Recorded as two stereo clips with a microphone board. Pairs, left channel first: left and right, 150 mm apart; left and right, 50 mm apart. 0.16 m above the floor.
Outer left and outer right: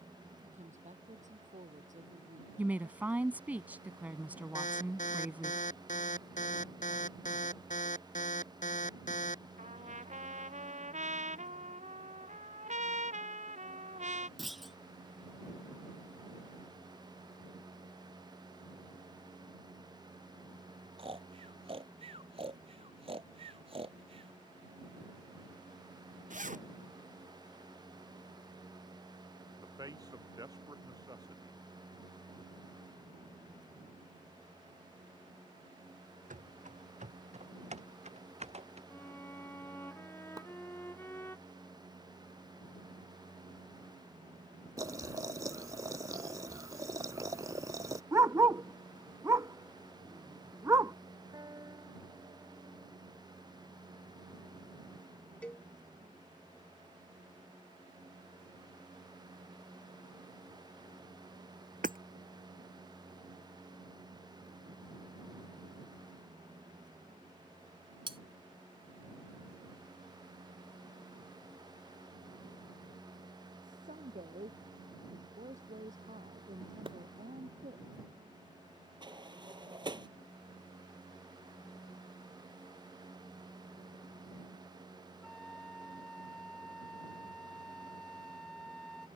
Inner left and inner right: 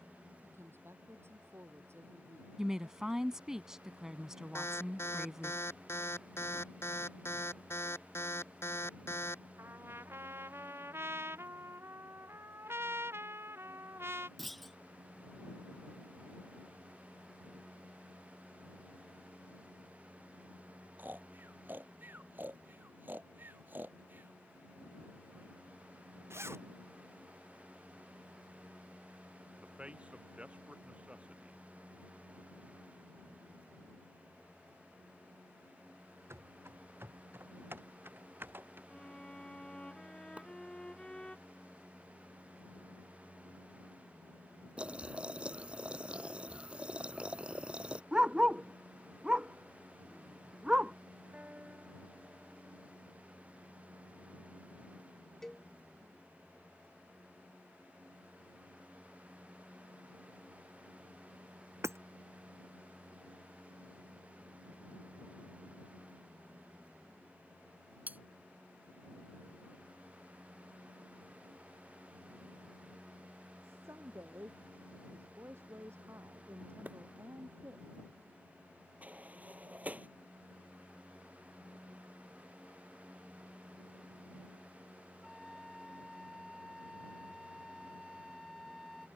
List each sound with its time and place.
0.4 s a woman speaking: 55° right (ahead or behind); by 3.2 s 65° right (ahead or behind)
2.6 s a woman speaking: 10° right (ahead or behind)
4.5 s an alarm: 60° left (ahead or behind)
9.6 s a trumpet: 55° right (ahead or behind)
14.4 s a clunk: centre (ahead or behind)
21.0 s snoring: 45° right (ahead or behind)
26.3 s a zipper: 65° right (ahead or behind)
29.6 s a man speaking: 25° right (ahead or behind)
36.3 s running footsteps: 65° right (ahead or behind); by 38.8 s 50° right (ahead or behind)
38.9 s a violin: 15° left (ahead or behind)
40.4 s a splash: 30° right (ahead or behind)
44.8 s boiling: 25° right (ahead or behind)
48.1 s a dog barking: 25° right (ahead or behind)
51.3 s a guitar: 30° right (ahead or behind)
55.4 s a cowbell: 10° left (ahead or behind)
61.8 s hammering: 75° right (ahead or behind)
68.1 s cutlery clinking: 40° right (ahead or behind)
73.6 s a woman speaking: 60° right (ahead or behind)
76.8 s a splash: 40° right (ahead or behind)
79.0 s a sliding door: 35° right (ahead or behind)
85.2 s a flute: 5° left (ahead or behind)